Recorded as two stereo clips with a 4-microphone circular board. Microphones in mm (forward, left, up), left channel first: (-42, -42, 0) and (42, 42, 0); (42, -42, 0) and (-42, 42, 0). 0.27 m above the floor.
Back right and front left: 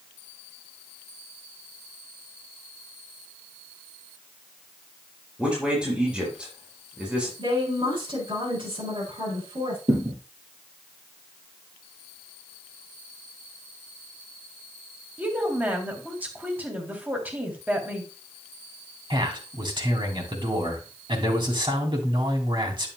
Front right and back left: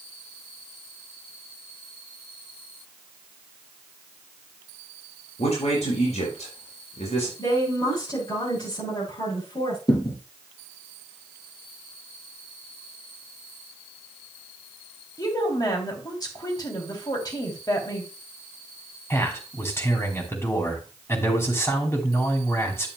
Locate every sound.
5.4 s a man speaking: 35° right, 4.5 m
7.4 s a woman speaking: straight ahead, 6.5 m
9.9 s a thud: 10° left, 2 m
15.2 s a woman speaking: 20° right, 1.8 m
19.1 s a man speaking: 15° left, 2.5 m